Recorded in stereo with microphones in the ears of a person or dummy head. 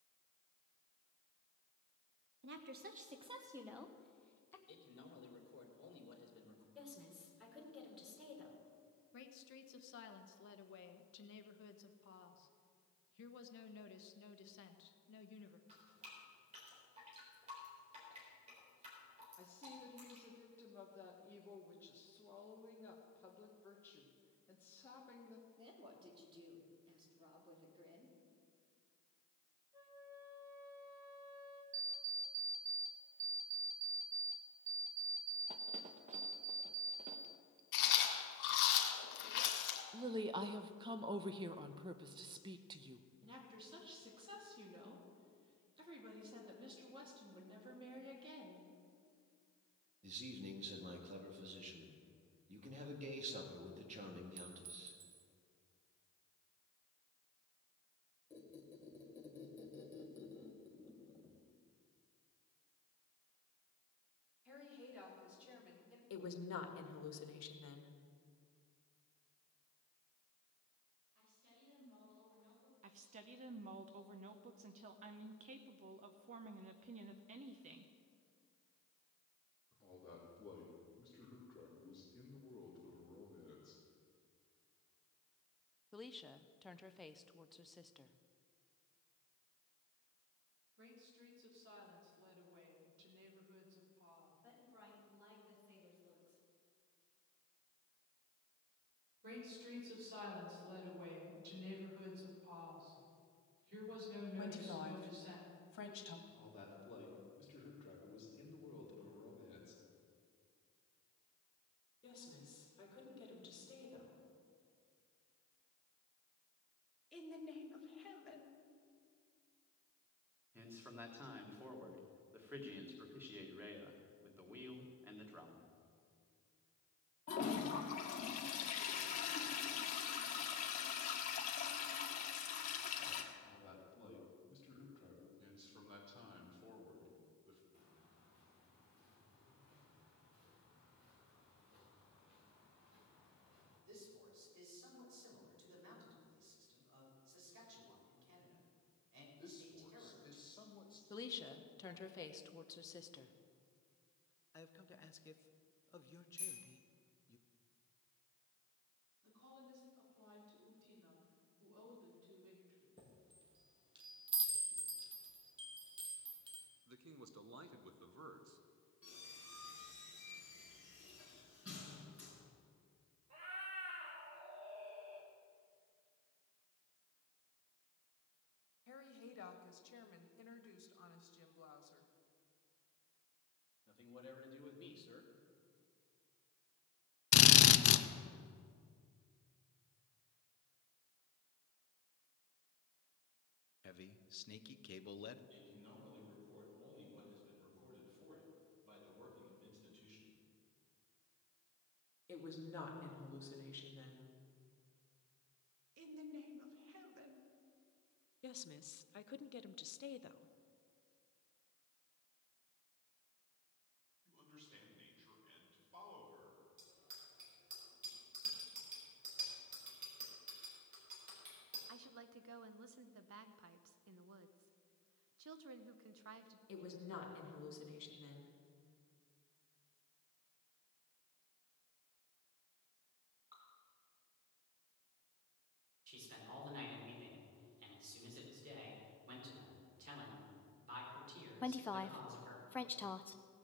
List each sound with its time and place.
2.4 s a woman speaking: 55° right (ahead or behind), 0.8 m; by 4.6 s 15° left (ahead or behind), 1.0 m
4.7 s a man speaking: 60° left (ahead or behind), 3 m
6.8 s a woman speaking: centre (ahead or behind), 3.5 m
9.1 s a woman speaking: 70° left (ahead or behind), 1.3 m
15.7 s dripping: 35° right (ahead or behind), 3.5 m
19.4 s a woman speaking: 15° left (ahead or behind), 1.6 m
25.6 s a woman speaking: 25° right (ahead or behind), 2.5 m
29.7 s a flute: 20° right (ahead or behind), 3.5 m
31.7 s an alarm clock: 40° right (ahead or behind), 0.8 m
37.7 s chewing: 60° left (ahead or behind), 2.5 m
39.9 s a woman speaking: 25° right (ahead or behind), 0.7 m
43.2 s a woman speaking: 25° right (ahead or behind), 3 m
50.0 s a man speaking: 40° right (ahead or behind), 1.8 m
54.4 s a clink: 55° right (ahead or behind), 0.5 m
58.3 s a squeak: 15° left (ahead or behind), 1.9 m
64.5 s a woman speaking: 10° right (ahead or behind), 4 m
66.1 s a woman speaking: 85° left, 1.6 m
71.2 s a woman speaking: 50° right (ahead or behind), 6.5 m
72.8 s a woman speaking: 35° right (ahead or behind), 0.5 m
79.7 s a man speaking: 5° left (ahead or behind), 3 m
85.9 s a woman speaking: 5° left (ahead or behind), 0.6 m
90.8 s a woman speaking: 65° right (ahead or behind), 3 m
94.4 s a woman speaking: 15° right (ahead or behind), 5 m
99.2 s a woman speaking: 55° right (ahead or behind), 6 m
104.4 s a woman speaking: 70° left (ahead or behind), 1.5 m
106.3 s a man speaking: 35° left (ahead or behind), 3.5 m
112.0 s a woman speaking: 25° left (ahead or behind), 3.5 m
117.1 s a woman speaking: centre (ahead or behind), 2.5 m
120.5 s a man speaking: 10° right (ahead or behind), 1.6 m
127.3 s a toilet flushing: 45° left (ahead or behind), 1.7 m
133.3 s a man speaking: 35° left (ahead or behind), 3.5 m
135.4 s a man speaking: 30° right (ahead or behind), 4 m
137.7 s footsteps: 45° right (ahead or behind), 5 m; by 143.8 s 55° right (ahead or behind), 10 m
143.9 s a man speaking: 70° right (ahead or behind), 4.5 m
149.4 s a man speaking: 25° left (ahead or behind), 1.4 m
151.1 s a woman speaking: 20° left (ahead or behind), 1.2 m
154.5 s a man speaking: 15° left (ahead or behind), 1.0 m
156.4 s a bicycle bell: 55° right (ahead or behind), 5 m
159.2 s a woman speaking: 80° right, 3 m
163.0 s a chime: 25° right (ahead or behind), 2.5 m
166.9 s a man speaking: 75° right (ahead or behind), 1.0 m
169.0 s a squeak: 10° right (ahead or behind), 4.5 m
173.3 s a cat meowing: 30° right (ahead or behind), 1.1 m
178.9 s a woman speaking: 65° left (ahead or behind), 1.5 m
183.9 s a man speaking: 30° left (ahead or behind), 2 m
187.3 s a drill: 40° left (ahead or behind), 0.6 m
193.8 s a man speaking: 50° left (ahead or behind), 0.8 m
195.5 s a man speaking: 40° right (ahead or behind), 6.5 m
202.3 s a woman speaking: 15° left (ahead or behind), 2.5 m
206.0 s a woman speaking: 80° right, 1.5 m
208.4 s a woman speaking: 55° left (ahead or behind), 0.7 m
214.2 s a man speaking: 35° right (ahead or behind), 4.5 m
216.8 s a bicycle bell: 45° right (ahead or behind), 4 m
221.9 s a woman speaking: 70° right (ahead or behind), 0.6 m
226.7 s a woman speaking: 75° left (ahead or behind), 2.5 m
233.5 s dripping: 20° right (ahead or behind), 2.5 m
236.1 s a man speaking: 45° right (ahead or behind), 4.5 m
241.6 s a woman speaking: 10° left (ahead or behind), 0.5 m